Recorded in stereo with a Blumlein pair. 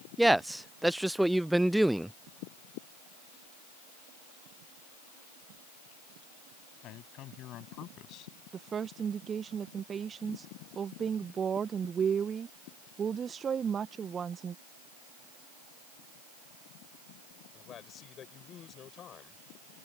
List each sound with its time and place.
0.2 s a man speaking: straight ahead
6.8 s a man speaking: 35° left
8.5 s a woman speaking: 20° right
17.5 s a man speaking: 30° left